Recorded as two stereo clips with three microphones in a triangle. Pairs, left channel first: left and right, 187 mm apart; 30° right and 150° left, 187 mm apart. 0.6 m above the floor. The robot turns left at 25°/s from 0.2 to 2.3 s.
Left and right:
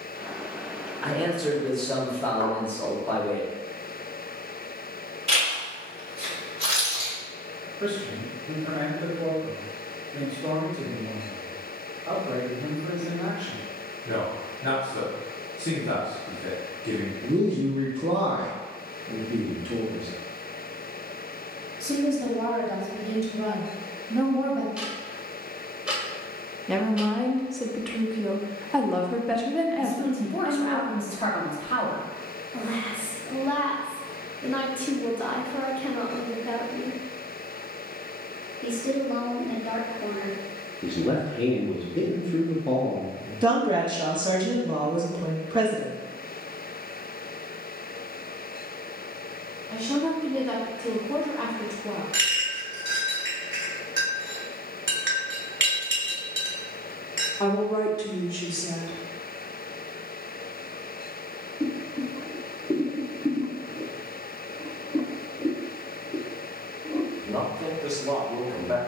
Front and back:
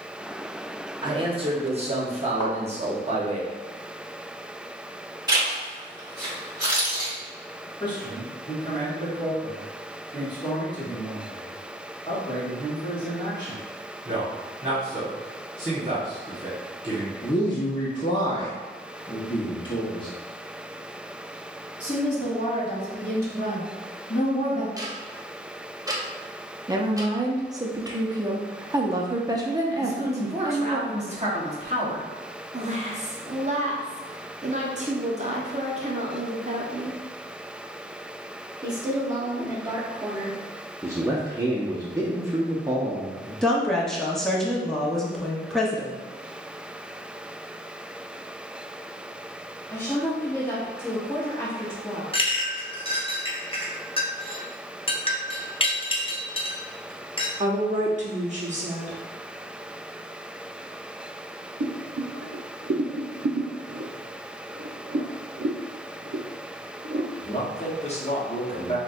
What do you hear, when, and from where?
1.0 s a man speaking: 165° right, 1.0 m; by 3.4 s 160° left, 1.0 m
2.4 s a thud: 95° right, 1.4 m
5.3 s a zipper: 145° right, 1.8 m
7.8 s a man speaking: 55° right, 1.3 m
14.1 s a man speaking: 95° left, 1.3 m
17.2 s a man speaking: 65° right, 0.8 m
21.8 s a woman speaking: straight ahead, 1.5 m
24.8 s ticking: 170° right, 0.7 m
26.7 s a woman speaking: 175° left, 0.6 m
29.8 s a woman speaking: 130° left, 1.1 m
32.5 s a woman speaking: 165° left, 0.8 m
38.6 s a woman speaking: 90° left, 1.0 m
40.8 s a man speaking: 100° left, 0.6 m
43.4 s a woman speaking: 115° right, 0.8 m
49.7 s a woman speaking: 25° left, 0.9 m
52.1 s a clink: 90° right, 0.8 m
57.4 s a woman speaking: 145° left, 0.7 m
61.6 s boiling: 170° left, 0.6 m
67.2 s a man speaking: 30° right, 1.0 m